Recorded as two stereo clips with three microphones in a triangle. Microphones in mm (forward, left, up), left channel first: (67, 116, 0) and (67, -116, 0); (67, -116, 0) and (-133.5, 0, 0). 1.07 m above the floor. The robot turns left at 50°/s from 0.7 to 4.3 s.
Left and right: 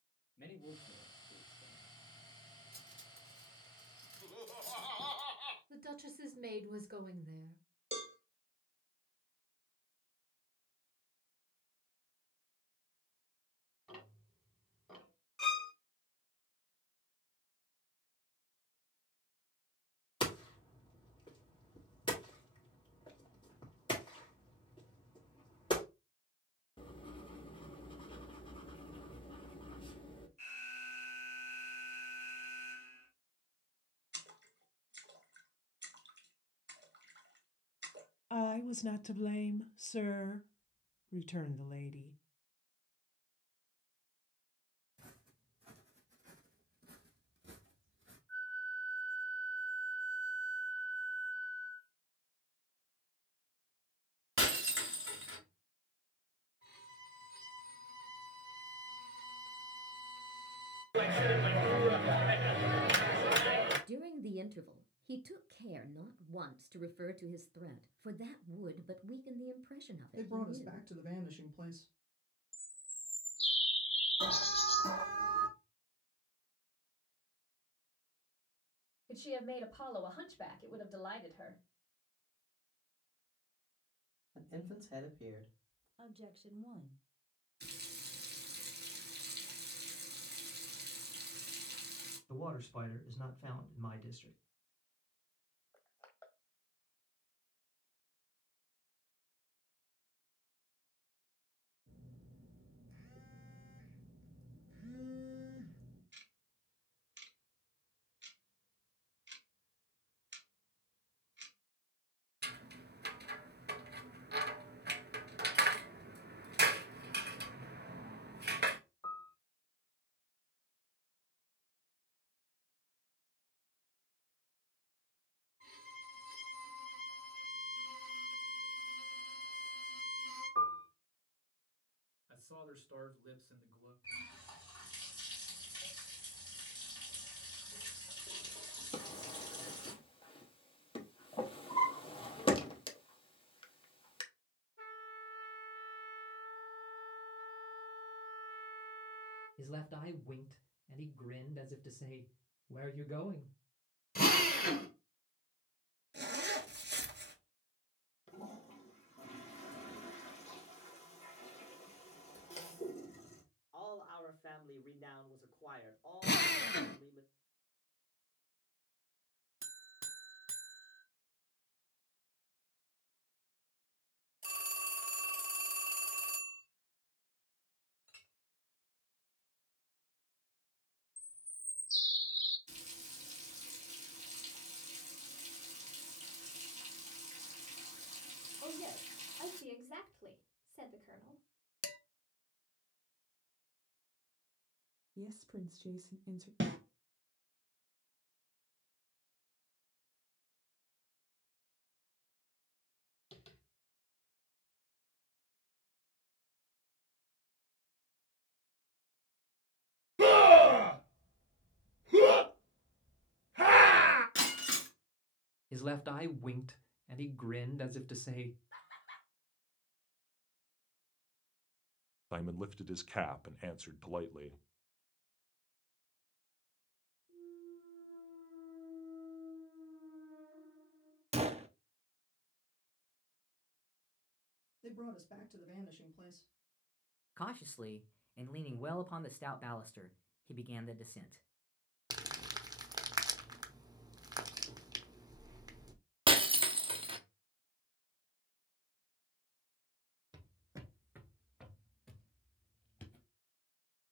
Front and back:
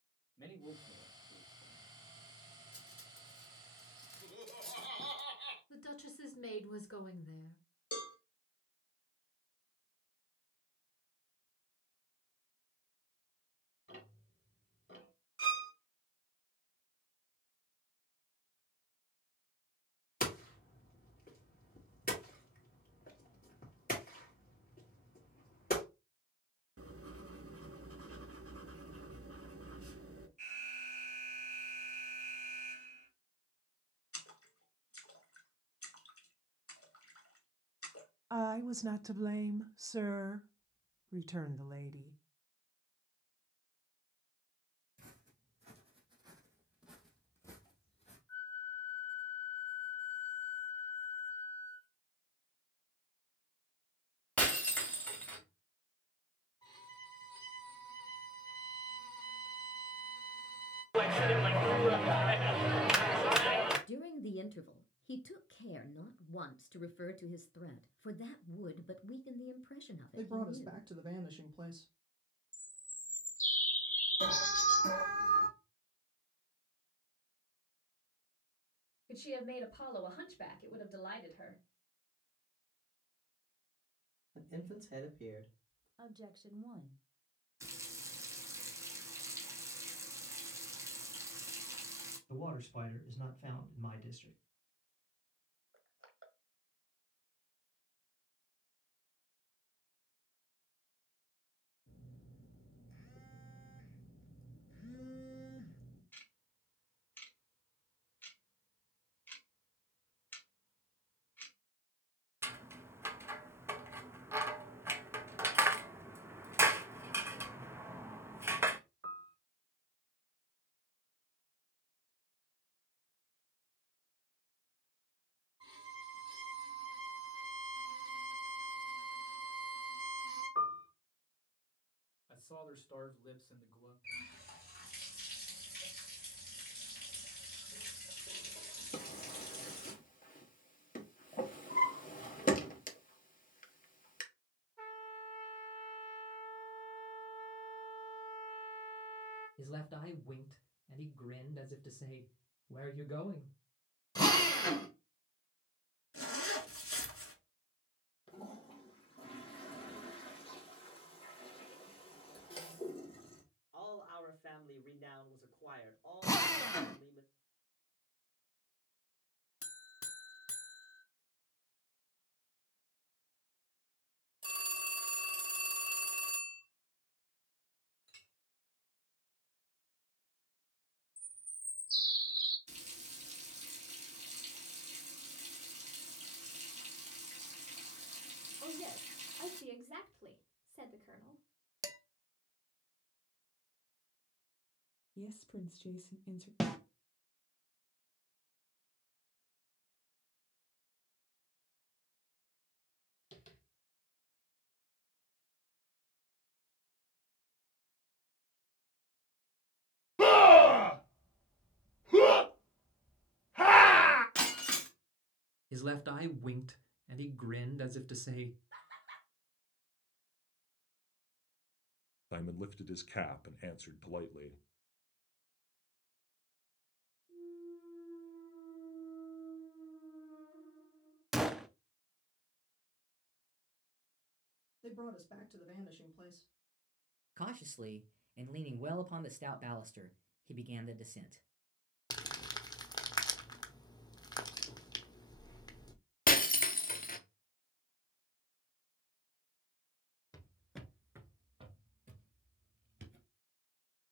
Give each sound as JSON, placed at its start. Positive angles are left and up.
{"t": 0.4, "sound": "a man speaking", "azimuth_deg": 45, "distance_m": 2.0}
{"t": 2.7, "sound": "cutlery clinking", "azimuth_deg": -40, "distance_m": 1.1}
{"t": 4.2, "sound": "laughter", "azimuth_deg": 10, "distance_m": 2.5}
{"t": 5.7, "sound": "a woman speaking", "azimuth_deg": -40, "distance_m": 1.4}
{"t": 7.9, "sound": "a cowbell", "azimuth_deg": -25, "distance_m": 1.4}
{"t": 13.9, "sound": "ticking", "azimuth_deg": 0, "distance_m": 2.5}
{"t": 15.4, "sound": "a violin", "azimuth_deg": 180, "distance_m": 1.4}
{"t": 20.2, "sound": "hammering", "azimuth_deg": 20, "distance_m": 2.0}
{"t": 26.8, "sound": "writing", "azimuth_deg": 155, "distance_m": 1.0}
{"t": 30.4, "sound": "an alarm", "azimuth_deg": -150, "distance_m": 3.0}
{"t": 34.1, "sound": "a splash", "azimuth_deg": -50, "distance_m": 1.4}
{"t": 38.3, "sound": "a woman speaking", "azimuth_deg": 90, "distance_m": 0.6}
{"t": 45.0, "sound": "footsteps", "azimuth_deg": -160, "distance_m": 2.5}
{"t": 48.3, "sound": "a flute", "azimuth_deg": -110, "distance_m": 2.0}
{"t": 54.4, "sound": "breaking glass", "azimuth_deg": -115, "distance_m": 2.0}
{"t": 56.6, "sound": "a violin", "azimuth_deg": 40, "distance_m": 2.5}
{"t": 60.9, "sound": "a clap", "azimuth_deg": -125, "distance_m": 1.1}
{"t": 63.9, "sound": "a woman speaking", "azimuth_deg": -50, "distance_m": 0.7}
{"t": 70.2, "sound": "a woman speaking", "azimuth_deg": -140, "distance_m": 1.0}
{"t": 72.5, "sound": "a bird", "azimuth_deg": 25, "distance_m": 0.9}
{"t": 74.2, "sound": "an alarm", "azimuth_deg": -160, "distance_m": 3.0}
{"t": 79.1, "sound": "a woman speaking", "azimuth_deg": 15, "distance_m": 2.5}
{"t": 84.3, "sound": "a man speaking", "azimuth_deg": -155, "distance_m": 3.0}
{"t": 86.0, "sound": "a woman speaking", "azimuth_deg": -145, "distance_m": 0.9}
{"t": 87.6, "sound": "a running tap", "azimuth_deg": -130, "distance_m": 1.0}
{"t": 92.3, "sound": "a man speaking", "azimuth_deg": 25, "distance_m": 2.5}
{"t": 95.7, "sound": "crushing", "azimuth_deg": 170, "distance_m": 1.4}
{"t": 101.9, "sound": "a phone buzzing", "azimuth_deg": -60, "distance_m": 1.4}
{"t": 106.1, "sound": "ticking", "azimuth_deg": -110, "distance_m": 1.1}
{"t": 112.4, "sound": "scissors", "azimuth_deg": -130, "distance_m": 0.7}
{"t": 119.0, "sound": "a piano", "azimuth_deg": 155, "distance_m": 0.5}
{"t": 125.6, "sound": "a violin", "azimuth_deg": -140, "distance_m": 3.0}
{"t": 130.6, "sound": "a piano", "azimuth_deg": -55, "distance_m": 1.3}
{"t": 132.3, "sound": "a man speaking", "azimuth_deg": -100, "distance_m": 2.0}
{"t": 134.0, "sound": "a running tap", "azimuth_deg": 15, "distance_m": 2.5}
{"t": 138.9, "sound": "a drawer", "azimuth_deg": 20, "distance_m": 1.1}
{"t": 144.8, "sound": "a trumpet", "azimuth_deg": -120, "distance_m": 3.0}
{"t": 149.6, "sound": "a man speaking", "azimuth_deg": 35, "distance_m": 1.1}
{"t": 154.2, "sound": "a drill", "azimuth_deg": 40, "distance_m": 1.5}
{"t": 156.1, "sound": "a zipper", "azimuth_deg": -45, "distance_m": 1.1}
{"t": 158.3, "sound": "a toilet flushing", "azimuth_deg": 30, "distance_m": 1.5}
{"t": 163.7, "sound": "a man speaking", "azimuth_deg": 15, "distance_m": 2.5}
{"t": 166.2, "sound": "a drill", "azimuth_deg": 45, "distance_m": 0.7}
{"t": 169.6, "sound": "a buzzer", "azimuth_deg": -55, "distance_m": 0.5}
{"t": 174.4, "sound": "a phone ringing", "azimuth_deg": -140, "distance_m": 2.5}
{"t": 178.1, "sound": "a clink", "azimuth_deg": -170, "distance_m": 1.8}
{"t": 181.2, "sound": "a bird", "azimuth_deg": 130, "distance_m": 1.0}
{"t": 182.7, "sound": "a running tap", "azimuth_deg": -150, "distance_m": 1.6}
{"t": 188.6, "sound": "a woman speaking", "azimuth_deg": -145, "distance_m": 3.0}
{"t": 191.8, "sound": "dishes clattering", "azimuth_deg": 75, "distance_m": 0.7}
{"t": 195.2, "sound": "a woman speaking", "azimuth_deg": -40, "distance_m": 0.6}
{"t": 196.6, "sound": "a snare drum", "azimuth_deg": -120, "distance_m": 1.0}
{"t": 203.3, "sound": "tapping", "azimuth_deg": 25, "distance_m": 1.5}
{"t": 210.2, "sound": "a scream", "azimuth_deg": -115, "distance_m": 1.4}
{"t": 214.3, "sound": "breaking glass", "azimuth_deg": 55, "distance_m": 1.6}
{"t": 215.7, "sound": "a man speaking", "azimuth_deg": 175, "distance_m": 0.9}
{"t": 218.7, "sound": "laughter", "azimuth_deg": 120, "distance_m": 1.0}
{"t": 222.3, "sound": "a man speaking", "azimuth_deg": -5, "distance_m": 0.6}
{"t": 227.3, "sound": "a clunk", "azimuth_deg": -125, "distance_m": 3.0}
{"t": 231.3, "sound": "a gunshot", "azimuth_deg": -125, "distance_m": 0.5}
{"t": 234.8, "sound": "a woman speaking", "azimuth_deg": 35, "distance_m": 2.0}
{"t": 237.4, "sound": "a man speaking", "azimuth_deg": 165, "distance_m": 0.7}
{"t": 242.1, "sound": "crumpling", "azimuth_deg": -55, "distance_m": 0.7}
{"t": 246.3, "sound": "breaking glass", "azimuth_deg": -35, "distance_m": 0.6}
{"t": 250.3, "sound": "footsteps", "azimuth_deg": -70, "distance_m": 1.0}